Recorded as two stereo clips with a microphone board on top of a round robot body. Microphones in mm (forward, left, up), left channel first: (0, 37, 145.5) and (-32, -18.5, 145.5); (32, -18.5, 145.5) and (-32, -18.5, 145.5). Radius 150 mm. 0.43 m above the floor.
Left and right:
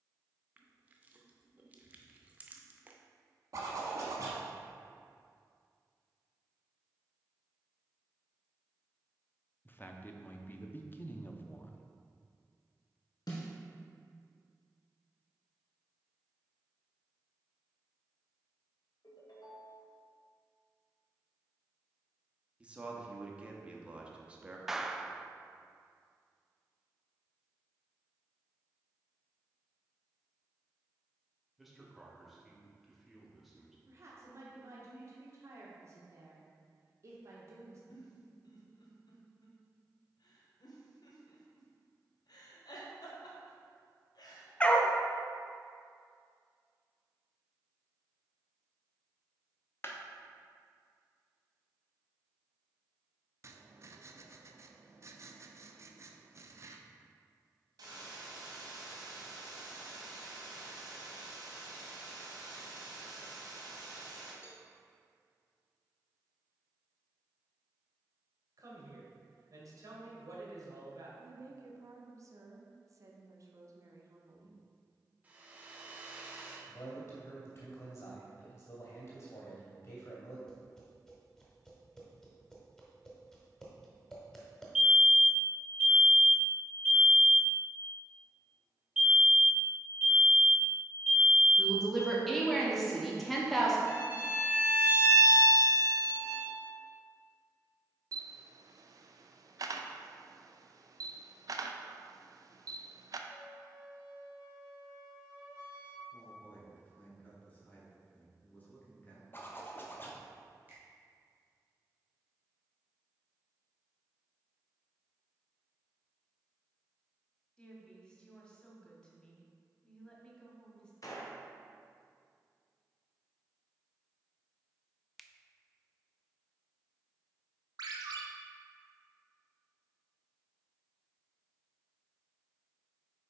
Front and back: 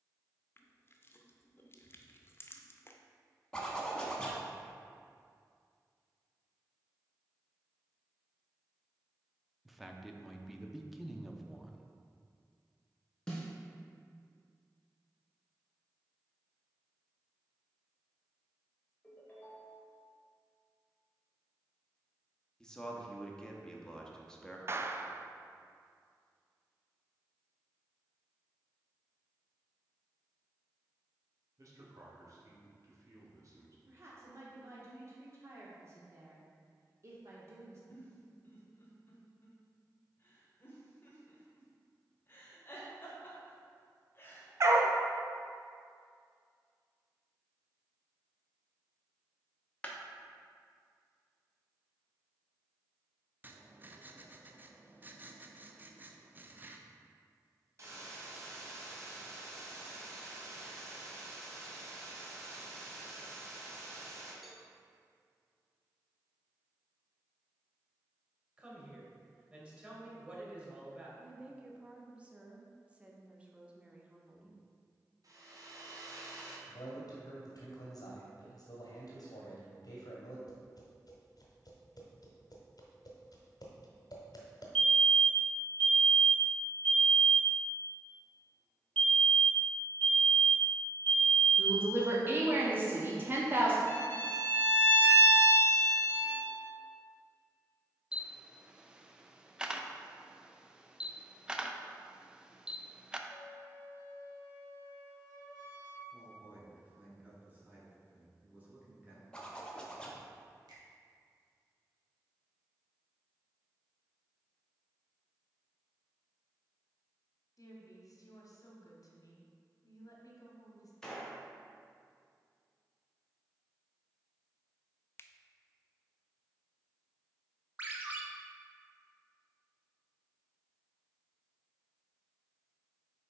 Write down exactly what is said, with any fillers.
In fact, it might be the beginning of one. He saw that he would again be obliged to experiment. Mister Crocker seemed to feel distant. Perhaps it might be my duty to retire from this affair. If by doing so Come here and tell me what it is all about. I beg your pardon, sir, said Nurse Rosemary humbly. The boy looked at her with a twinkle in his eye, put his little hand to his forehead, and paid for it mili- We will deliver anywhere in the city ten thousand. Small boy had a flame cup beside him, and he was looking down. Dear beast, you are so good to me. Will you let me go home to...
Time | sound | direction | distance
0.6 | crushing | 55° right | 0.6 m
3.5 | a zipper | 80° right | 0.8 m
9.7 | a man speaking | 95° left | 0.8 m
13.3 | a snare drum | 80° left | 1.5 m
19.0 | a ringtone | 65° left | 1.5 m
22.6 | a man speaking | 70° right | 1.2 m
24.7 | a clap | 160° left | 0.6 m
31.6 | a man speaking | 150° left | 1.9 m
33.9 | a woman speaking | 150° right | 1.2 m
37.9 | a giggle | 60° left | 1.3 m
44.6 | a dog barking | 135° left | 0.5 m
49.8 | a clap | 55° left | 1.1 m
53.4 | writing | 130° right | 0.8 m
57.8 | a hiss | 135° right | 1.5 m
64.4 | a cowbell | 90° left | 1.2 m
68.6 | a woman speaking | 115° right | 2 m
71.2 | a woman speaking | 110° right | 1.1 m
75.2 | a hair dryer | 175° left | 1.6 m
76.7 | a man speaking | 20° left | 2.5 m
80.5 | tapping | 20° right | 1.0 m
84.8 | a fire alarm | 45° right | 1.7 m
91.6 | a woman speaking | 145° left | 1.3 m
93.9 | a violin | 40° left | 1.5 m
98.1 | a camera shutter | 105° right | 0.6 m
103.3 | a flute | 60° left | 1.9 m
106.1 | a man speaking | 120° left | 2.5 m
109.3 | a zipper | 65° left | 1.2 m
110.7 | a finger snap | 175° left | 1.9 m
117.6 | a woman speaking | 15° right | 1.5 m
121.0 | a gunshot | 80° left | 1.4 m
125.2 | a finger snap | 25° right | 0.6 m
127.8 | a ringtone | 115° right | 0.7 m